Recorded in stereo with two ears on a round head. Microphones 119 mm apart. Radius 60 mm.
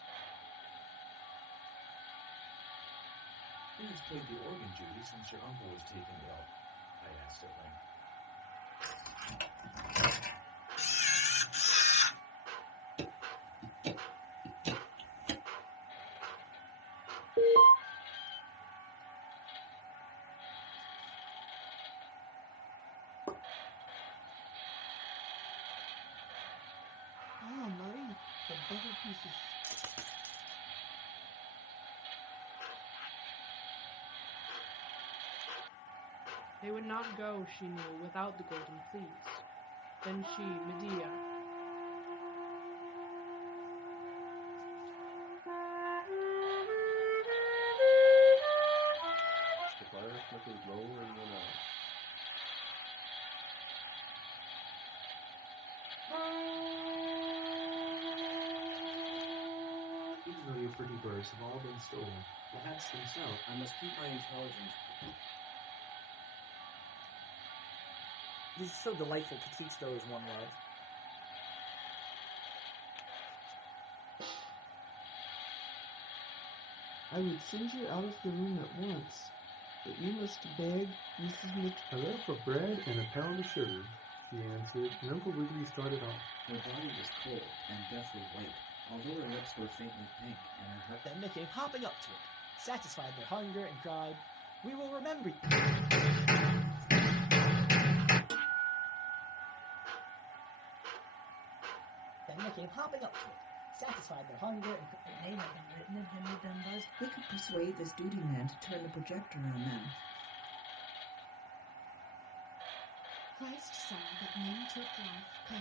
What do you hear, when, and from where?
3.8 s a man speaking: 35° right (ahead or behind), 2.5 m
8.8 s keys jangling: 70° left (ahead or behind), 1.2 m
10.8 s a camera shutter: 50° left (ahead or behind), 0.5 m
13.0 s ticking: 45° right (ahead or behind), 1.1 m
17.4 s an alarm: 75° right (ahead or behind), 1.2 m
23.3 s a pop: 15° left (ahead or behind), 1.1 m
27.4 s a woman speaking: 5° right (ahead or behind), 0.9 m
29.6 s a dropped coin: 15° right (ahead or behind), 0.6 m
36.6 s a woman speaking: 5° left (ahead or behind), 0.5 m
40.2 s a trumpet: 40° right (ahead or behind), 3 m
45.5 s a flute: 15° right (ahead or behind), 1.1 m
49.8 s a man speaking: 40° right (ahead or behind), 0.6 m
56.1 s a trumpet: 10° right (ahead or behind), 1.4 m
60.2 s a man speaking: 30° right (ahead or behind), 2.5 m
63.5 s a man speaking: 65° right (ahead or behind), 1.9 m
65.0 s a drawer: 70° right (ahead or behind), 1.8 m
68.6 s a man speaking: 20° left (ahead or behind), 0.7 m
74.2 s a snare drum: 35° right (ahead or behind), 0.7 m
77.1 s a woman speaking: 30° left (ahead or behind), 0.6 m
81.9 s a man speaking: 15° right (ahead or behind), 0.7 m
86.5 s a man speaking: 70° right (ahead or behind), 2.5 m
91.0 s a man speaking: centre (ahead or behind), 0.5 m
95.4 s hammering: 70° left (ahead or behind), 1.2 m
98.3 s a guitar: 30° right (ahead or behind), 0.8 m
102.3 s a man speaking: 30° right (ahead or behind), 0.9 m
105.0 s a woman speaking: 70° right (ahead or behind), 1.4 m
107.0 s a woman speaking: 75° left (ahead or behind), 1.0 m
113.3 s a woman speaking: 25° left (ahead or behind), 1.1 m